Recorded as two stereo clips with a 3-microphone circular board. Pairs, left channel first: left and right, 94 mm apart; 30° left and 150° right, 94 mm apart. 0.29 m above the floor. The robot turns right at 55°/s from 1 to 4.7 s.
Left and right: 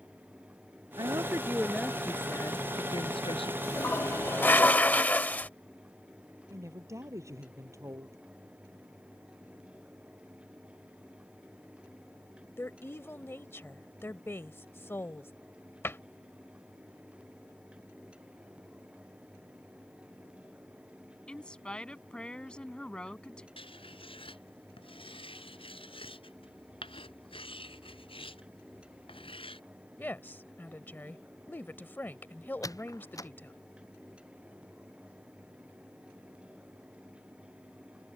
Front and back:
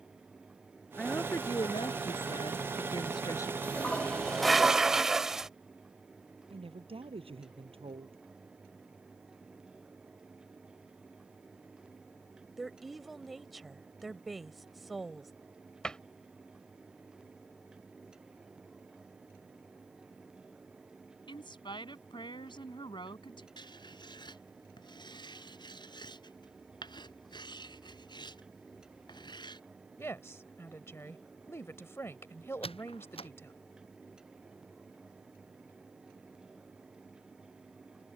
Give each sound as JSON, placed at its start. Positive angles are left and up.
{"t": 1.0, "sound": "a woman speaking", "azimuth_deg": -50}
{"t": 3.6, "sound": "a toilet flushing", "azimuth_deg": 75}
{"t": 6.5, "sound": "a woman speaking", "azimuth_deg": -150}
{"t": 12.6, "sound": "a woman speaking", "azimuth_deg": 125}
{"t": 15.8, "sound": "a cupboard door", "azimuth_deg": 100}
{"t": 21.3, "sound": "a woman speaking", "azimuth_deg": 10}
{"t": 23.6, "sound": "writing", "azimuth_deg": 70}
{"t": 30.0, "sound": "a woman speaking", "azimuth_deg": 50}
{"t": 32.6, "sound": "a squeak", "azimuth_deg": 35}